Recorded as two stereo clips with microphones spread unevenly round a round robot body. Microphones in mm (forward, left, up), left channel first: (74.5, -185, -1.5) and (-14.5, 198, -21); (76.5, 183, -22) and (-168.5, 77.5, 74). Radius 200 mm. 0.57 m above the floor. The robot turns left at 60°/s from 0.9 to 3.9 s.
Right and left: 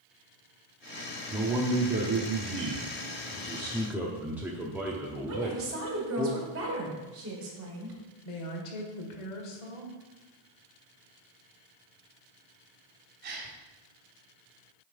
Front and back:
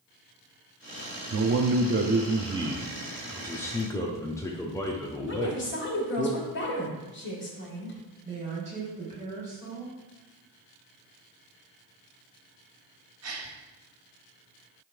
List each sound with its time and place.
1.3 s a man speaking: straight behind, 0.7 m; by 6.3 s 25° left, 0.7 m
5.3 s a woman speaking: 50° left, 2.5 m
8.2 s a woman speaking: 75° right, 1.8 m
13.2 s a gasp: 160° left, 1.5 m